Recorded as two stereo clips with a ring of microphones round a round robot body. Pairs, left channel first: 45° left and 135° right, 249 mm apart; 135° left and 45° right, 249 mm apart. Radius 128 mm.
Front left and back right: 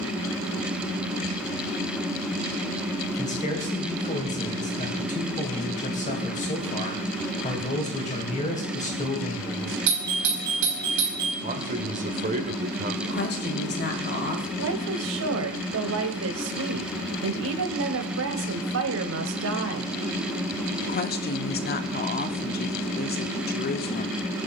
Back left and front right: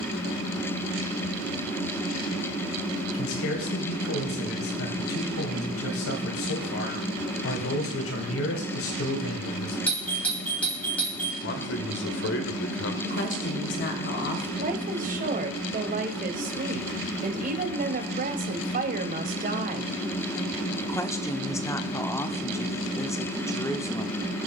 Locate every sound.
3.1 s a man speaking: 105° left, 3 m
9.9 s a doorbell: 140° right, 4 m
11.4 s a man speaking: 170° left, 1.8 m
13.0 s a woman speaking: 90° left, 2.0 m
14.6 s a woman speaking: 105° right, 2 m
20.8 s a woman speaking: 65° left, 1.3 m